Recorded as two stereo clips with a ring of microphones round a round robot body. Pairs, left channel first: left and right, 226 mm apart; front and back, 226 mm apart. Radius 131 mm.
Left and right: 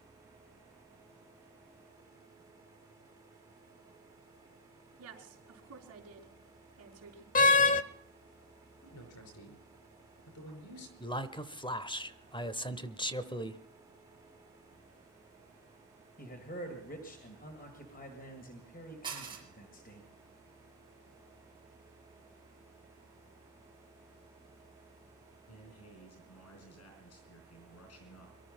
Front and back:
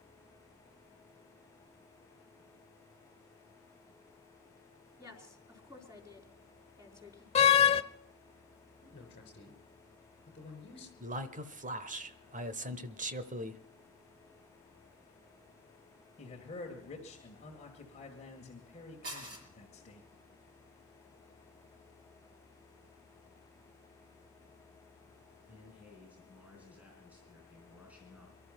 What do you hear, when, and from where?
5.0 s a woman speaking: 105° right, 4 m
7.3 s a door slam: 50° left, 0.8 m
8.8 s a man speaking: 65° left, 5 m
11.0 s a man speaking: 150° left, 1.0 m
16.2 s a man speaking: 50° left, 2 m
19.0 s dishes clattering: 160° right, 5.5 m
25.5 s a man speaking: 95° left, 3.5 m